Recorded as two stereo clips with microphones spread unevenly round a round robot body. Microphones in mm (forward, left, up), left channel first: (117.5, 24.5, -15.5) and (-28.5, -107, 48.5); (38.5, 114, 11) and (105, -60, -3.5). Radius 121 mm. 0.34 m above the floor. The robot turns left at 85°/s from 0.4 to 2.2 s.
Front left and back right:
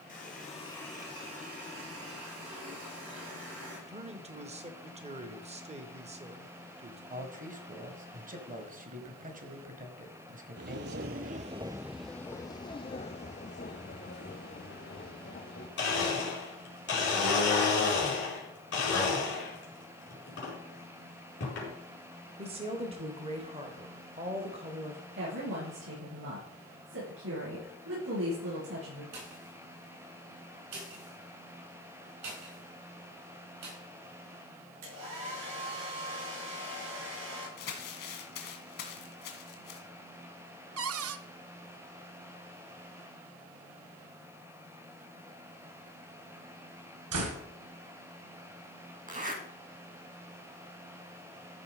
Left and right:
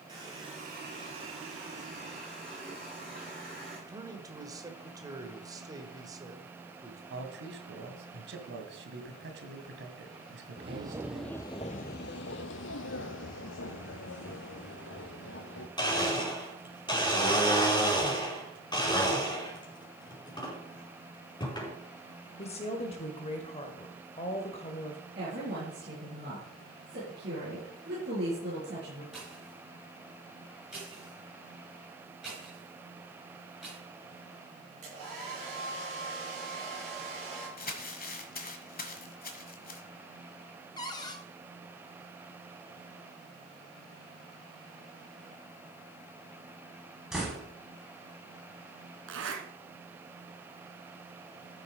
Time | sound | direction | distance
0.1 | a running tap | straight ahead | 5 m
3.9 | a man speaking | 85° right | 1.3 m
7.1 | a man speaking | 85° right | 1.9 m
10.6 | footsteps | 135° right | 0.7 m
15.8 | a blender | 45° left | 4.5 m
22.4 | a woman speaking | 150° left | 1.4 m
25.1 | a woman speaking | 115° right | 6.5 m
29.1 | a pop | 155° right | 5 m
34.8 | a hair dryer | 130° right | 7 m
37.6 | crumpling | 70° left | 1.8 m
40.8 | a cupboard door | 175° right | 0.5 m
47.1 | a door slam | 155° right | 1.8 m
49.1 | a zipper | 85° right | 2 m